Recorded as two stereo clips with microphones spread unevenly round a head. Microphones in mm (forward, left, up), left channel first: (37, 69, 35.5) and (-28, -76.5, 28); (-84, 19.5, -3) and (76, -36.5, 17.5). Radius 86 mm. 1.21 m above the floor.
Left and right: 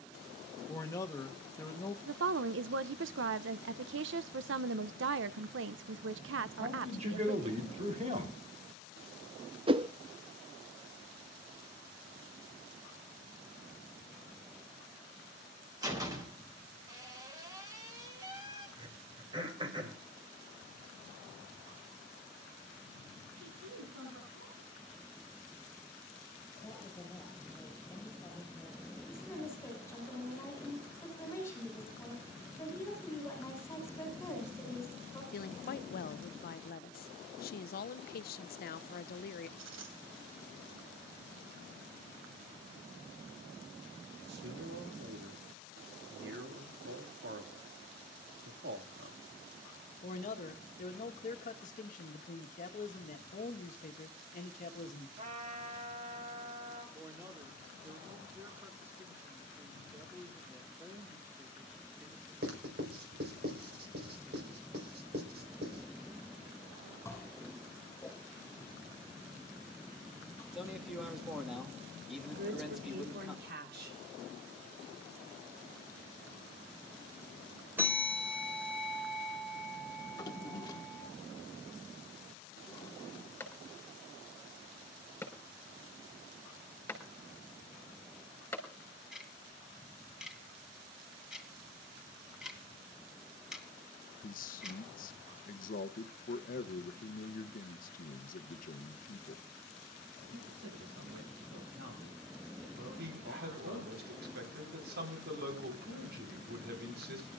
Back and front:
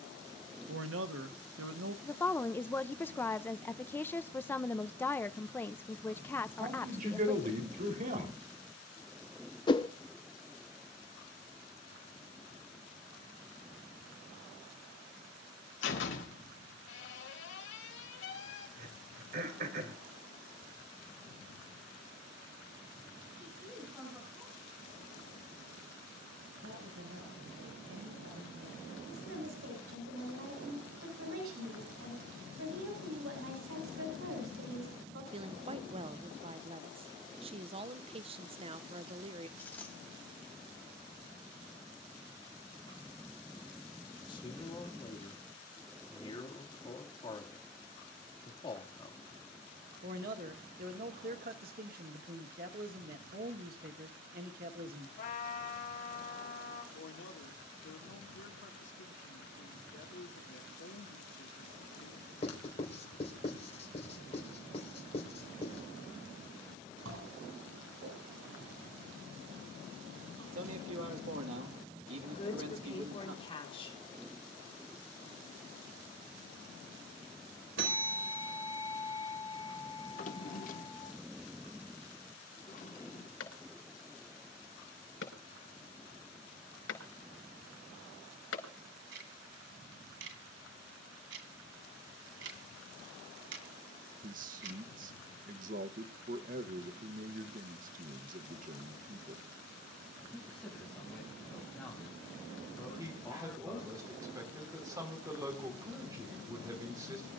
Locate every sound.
0.7 s a man speaking: 5° right, 1.3 m
2.1 s a woman speaking: 120° right, 0.6 m
6.6 s a man speaking: 65° right, 3.5 m
9.7 s a whoosh: 155° right, 0.8 m
15.8 s a door slam: 175° left, 4 m
18.8 s throat clearing: 50° right, 3 m
23.4 s a woman speaking: 95° right, 9 m
26.6 s a woman speaking: 10° right, 6 m
29.1 s a woman speaking: 10° right, 4.5 m
35.3 s a woman speaking: 40° left, 0.6 m
39.6 s a dropped coin: 120° right, 3 m
44.3 s a man speaking: 135° right, 2.5 m
50.0 s a man speaking: 20° left, 1.5 m
55.2 s a trumpet: 165° right, 3.5 m
56.9 s a man speaking: 170° left, 2 m
62.4 s writing: 145° right, 4.5 m
67.0 s dishes clattering: 10° right, 7 m
70.5 s a man speaking: 25° right, 2.0 m
72.3 s a woman speaking: 140° right, 4 m
77.8 s a bell: 35° right, 5 m
80.1 s a drawer: 125° left, 1.0 m
83.4 s a clap: 145° left, 5 m
89.1 s ticking: 25° right, 2.5 m
94.2 s a man speaking: 25° left, 0.9 m
100.3 s a man speaking: 115° right, 7 m
103.0 s a man speaking: 90° right, 4.5 m